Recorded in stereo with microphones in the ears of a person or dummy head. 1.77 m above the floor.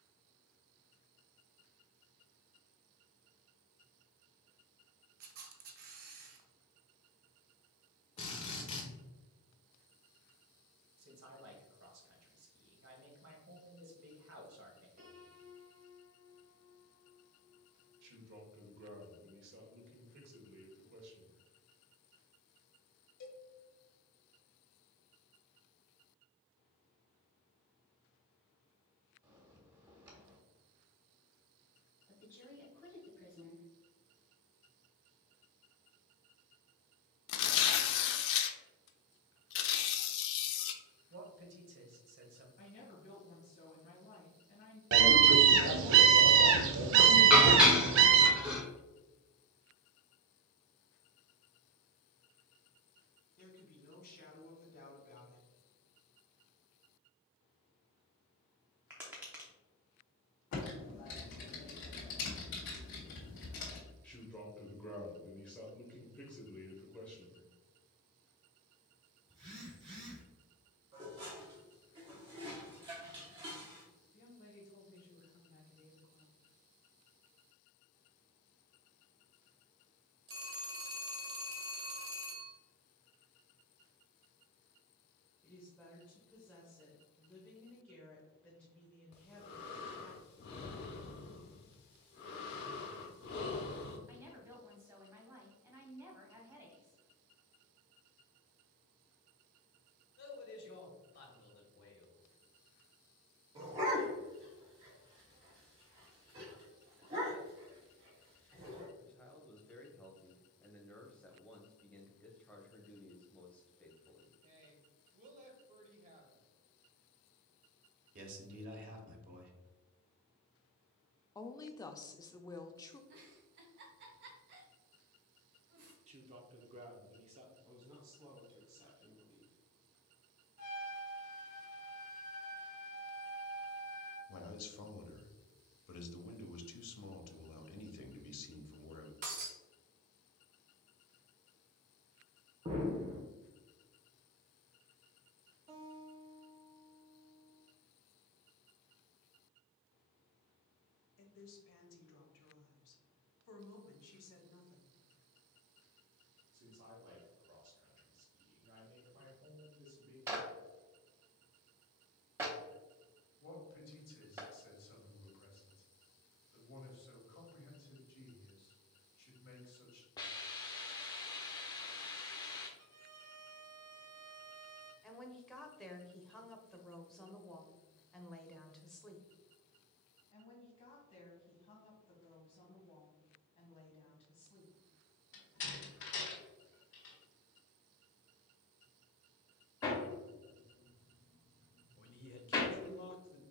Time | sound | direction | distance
5.2 | a camera shutter | 55° right (ahead or behind) | 0.6 m
8.2 | a drill | 30° left (ahead or behind) | 1.1 m
11.0 | a man speaking | 75° right (ahead or behind) | 1.6 m
15.0 | a piano | 60° right (ahead or behind) | 1.6 m
18.0 | a man speaking | 65° right (ahead or behind) | 1.3 m
23.2 | a cowbell | 75° left (ahead or behind) | 1.4 m
29.2 | a bell | 20° right (ahead or behind) | 1.3 m
32.1 | a woman speaking | 10° left (ahead or behind) | 1.8 m
37.3 | tearing paper | 65° left (ahead or behind) | 0.6 m
41.1 | a man speaking | 60° right (ahead or behind) | 1.1 m
42.6 | a woman speaking | 40° left (ahead or behind) | 1.7 m
44.9 | a scream | 75° right (ahead or behind) | 0.5 m
47.3 | dishes clattering | 10° right (ahead or behind) | 1.7 m
53.4 | a man speaking | 45° left (ahead or behind) | 2 m
58.9 | tapping | 10° right (ahead or behind) | 0.7 m
60.5 | typing on a keyboard | 55° left (ahead or behind) | 1.9 m
64.0 | a man speaking | 5° left (ahead or behind) | 1.0 m
69.3 | a phone buzzing | 30° right (ahead or behind) | 1.5 m
70.9 | dishes clattering | 25° right (ahead or behind) | 1.0 m
74.1 | a woman speaking | 55° left (ahead or behind) | 2 m
80.3 | a phone ringing | 35° right (ahead or behind) | 1.4 m
85.4 | a woman speaking | 5° left (ahead or behind) | 1.0 m
89.1 | breathing | 55° left (ahead or behind) | 0.9 m
94.1 | a woman speaking | 15° right (ahead or behind) | 1.6 m
100.2 | a man speaking | 70° left (ahead or behind) | 2 m
103.5 | a dog barking | 25° right (ahead or behind) | 1.2 m
109.0 | a man speaking | 5° left (ahead or behind) | 1.1 m
114.4 | a woman speaking | 40° right (ahead or behind) | 1.5 m
118.2 | a man speaking | 50° right (ahead or behind) | 1.1 m
121.3 | a woman speaking | 15° left (ahead or behind) | 0.5 m
123.1 | a giggle | 55° right (ahead or behind) | 0.9 m
126.1 | a man speaking | 35° right (ahead or behind) | 0.8 m
127.6 | a man speaking | 30° right (ahead or behind) | 1.3 m
130.6 | a trumpet | 80° left | 1.3 m
134.3 | a man speaking | 75° left (ahead or behind) | 0.8 m
139.2 | breaking glass | 40° right (ahead or behind) | 1.1 m
142.7 | an explosion | 35° right (ahead or behind) | 1.0 m
145.7 | a guitar | 25° right (ahead or behind) | 0.9 m
151.2 | a woman speaking | 70° left (ahead or behind) | 1.3 m
156.5 | a man speaking | 75° right (ahead or behind) | 2 m
160.3 | a clap | 20° right (ahead or behind) | 1.0 m
163.4 | a man speaking | 65° left (ahead or behind) | 1.9 m
170.2 | a hiss | 15° left (ahead or behind) | 0.7 m
172.8 | a violin | 45° right (ahead or behind) | 0.6 m
175.0 | a woman speaking | centre (ahead or behind) | 0.8 m
180.3 | a woman speaking | 30° left (ahead or behind) | 1.9 m
185.3 | a door slam | 55° left (ahead or behind) | 1.7 m
189.8 | hammering | 20° left (ahead or behind) | 1.3 m
192.0 | a man speaking | 50° left (ahead or behind) | 0.8 m